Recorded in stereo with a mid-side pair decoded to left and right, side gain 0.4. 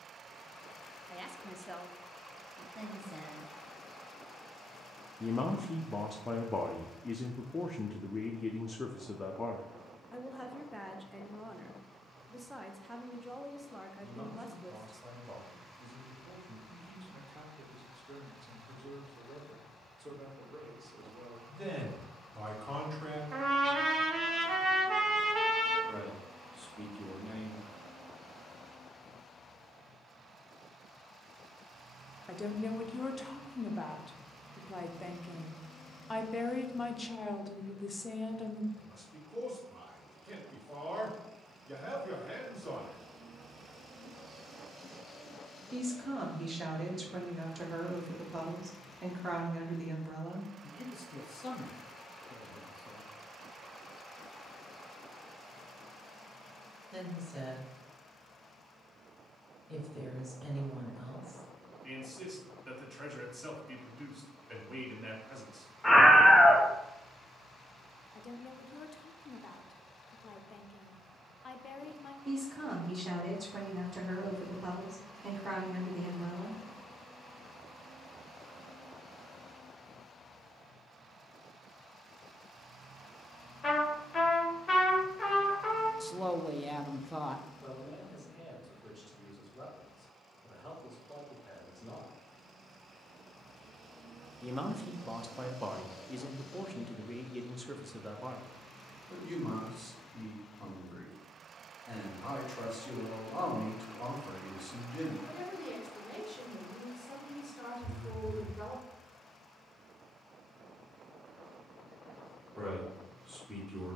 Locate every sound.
1.1 s a woman speaking: 10° right, 0.6 m
2.8 s a woman speaking: straight ahead, 1.0 m
5.2 s a man speaking: 25° left, 0.5 m
10.1 s a woman speaking: 10° right, 0.7 m
14.0 s a man speaking: 20° right, 1.9 m
16.7 s a man speaking: 30° right, 1.4 m
21.5 s a man speaking: 10° right, 1.8 m
23.3 s a trumpet: 35° right, 0.9 m
25.9 s a man speaking: straight ahead, 1.2 m
32.3 s a woman speaking: 25° left, 0.7 m
38.8 s a man speaking: 5° left, 1.7 m
45.7 s a woman speaking: 35° right, 1.1 m
50.6 s a man speaking: 60° left, 0.9 m
56.9 s a woman speaking: 10° left, 1.7 m
61.8 s a man speaking: 15° right, 1.9 m
65.8 s a scream: 5° left, 0.5 m
68.2 s a woman speaking: 55° left, 0.5 m
72.2 s a woman speaking: 40° right, 1.2 m
83.6 s a trumpet: 30° left, 1.0 m
86.0 s a woman speaking: straight ahead, 0.5 m
87.6 s a man speaking: 10° right, 1.7 m
94.4 s a man speaking: 5° right, 0.7 m
99.1 s a man speaking: 30° right, 1.7 m
105.2 s a woman speaking: 10° left, 1.5 m
107.8 s a phone buzzing: 45° right, 1.2 m
112.6 s a man speaking: 5° right, 1.6 m